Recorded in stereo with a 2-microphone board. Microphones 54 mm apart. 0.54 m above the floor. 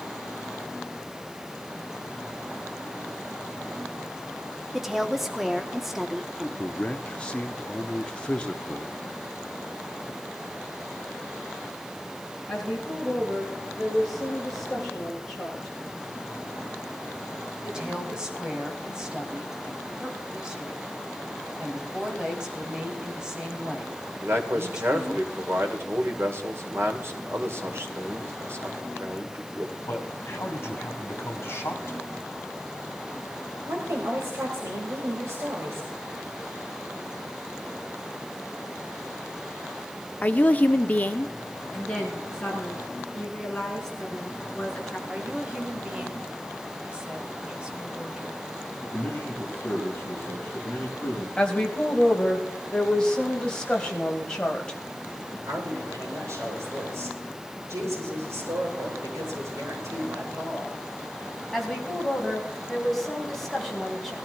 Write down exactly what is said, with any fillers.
The tail was square and stubby, and the wrench seemed almost physical. As we pulled over, there was some discussion on the chart. The tail was square and stubby and perfectly straight, and the four legs were made in the same way. He likewise carefully provided holy vessels, lamps, and other such things as happened down before the But how did you happen to come to Shopton? One thing always strikes me in reading your stories. Are you a human being? And then, suddenly, he realized that it was a child. Are you a human being? He said, yes, my daughter. As we pulled over, there was some discussion on the chart. The argument in a nutshell is this. Jesus is historical because it was guaranteed by Paul. As we pulled over, there was some discussion on the chart.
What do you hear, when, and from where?
4.7 s a woman speaking: 5° right (ahead or behind), 1.1 m
6.6 s a man speaking: 20° left (ahead or behind), 0.7 m
12.5 s a woman speaking: 10° left (ahead or behind), 10 m
17.6 s a woman speaking: 15° right (ahead or behind), 3.5 m
24.2 s a man speaking: 50° right (ahead or behind), 2 m
29.9 s a man speaking: 50° left (ahead or behind), 3.5 m
33.7 s a woman speaking: 55° right (ahead or behind), 2.5 m
40.2 s a woman speaking: 30° left (ahead or behind), 0.8 m
41.7 s a woman speaking: 15° left (ahead or behind), 6.5 m
45.1 s a woman speaking: 20° right (ahead or behind), 2.5 m
48.8 s a man speaking: 20° left (ahead or behind), 5 m
51.4 s a woman speaking: 15° left (ahead or behind), 3 m
55.5 s a woman speaking: 65° right (ahead or behind), 8.5 m
61.5 s a woman speaking: 5° left (ahead or behind), 4 m